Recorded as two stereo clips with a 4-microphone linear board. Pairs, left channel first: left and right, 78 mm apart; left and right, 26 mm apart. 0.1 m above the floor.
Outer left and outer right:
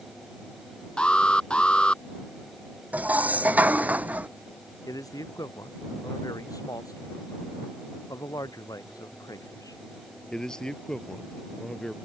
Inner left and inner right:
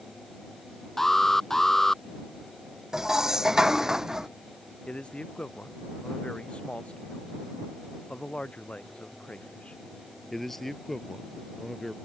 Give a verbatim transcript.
It is the equivalent of a very small piece of the larger legs of the crayfish. It is the equivalent of a very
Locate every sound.
1.0 s an alarm: 15° left (ahead or behind)
2.9 s dishes clattering: 20° right (ahead or behind)
4.9 s a man speaking: 50° left (ahead or behind)
10.3 s a man speaking: 10° left (ahead or behind)